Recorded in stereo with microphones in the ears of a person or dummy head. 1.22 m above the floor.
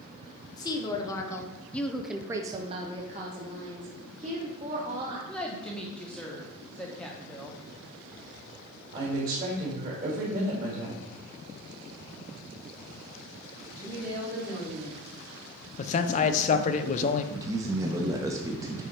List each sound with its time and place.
0.6 s a woman speaking: 20° left (ahead or behind), 1.3 m; by 5.2 s 30° right (ahead or behind), 2 m
5.3 s a woman speaking: 5° left (ahead or behind), 0.8 m
8.9 s a woman speaking: 40° right (ahead or behind), 2 m
13.8 s a woman speaking: 40° right (ahead or behind), 2.5 m
15.8 s a man speaking: 40° left (ahead or behind), 0.6 m
17.3 s a man speaking: 10° right (ahead or behind), 0.7 m